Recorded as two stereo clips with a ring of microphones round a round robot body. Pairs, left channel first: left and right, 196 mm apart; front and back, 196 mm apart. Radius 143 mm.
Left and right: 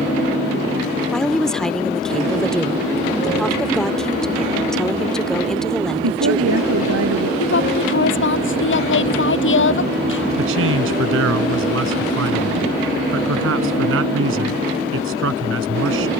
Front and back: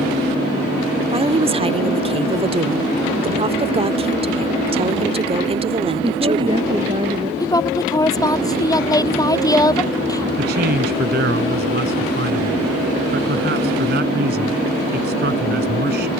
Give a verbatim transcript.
While he was hiding in the cave of Adullam, the prophet of God came to him, telling him to go into the land of Judah. He probably corresponds to the young lady's idea of a... The change for Darrow was less definable, but perhaps for that reason it struck him as more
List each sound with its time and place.
1.1 s a woman speaking: 175° left
6.0 s a woman speaking: 105° right
7.4 s a woman speaking: 70° left
10.3 s a man speaking: 125° right